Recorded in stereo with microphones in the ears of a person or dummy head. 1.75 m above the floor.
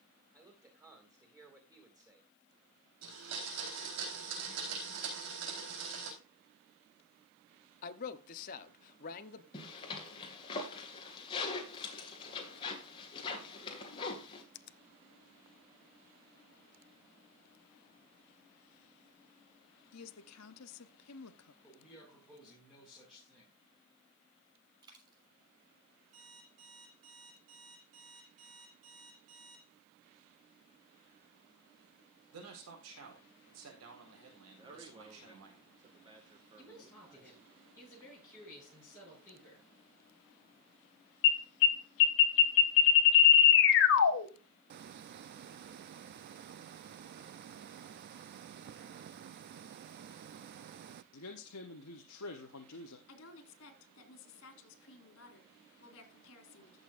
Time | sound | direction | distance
0.3 | a man speaking | 10° right (ahead or behind) | 3 m
3.0 | a blender | 80° right | 4 m
7.8 | a man speaking | 50° left (ahead or behind) | 1.0 m
9.5 | a zipper | 30° left (ahead or behind) | 2.5 m
14.5 | a finger snap | 55° left (ahead or behind) | 0.6 m
19.9 | a woman speaking | 85° left | 1.0 m
21.6 | a man speaking | centre (ahead or behind) | 6 m
24.8 | a dropped coin | 25° right (ahead or behind) | 3 m
26.1 | an alarm clock | 80° right | 5 m
32.3 | a man speaking | 85° right | 4.5 m
34.6 | a man speaking | 25° right (ahead or behind) | 2 m
36.6 | a man speaking | 20° left (ahead or behind) | 8 m
41.2 | an alarm | 65° left (ahead or behind) | 1.1 m
44.7 | a hiss | 50° right (ahead or behind) | 0.7 m
51.1 | a man speaking | 85° left | 1.2 m
53.1 | a woman speaking | 70° left (ahead or behind) | 3 m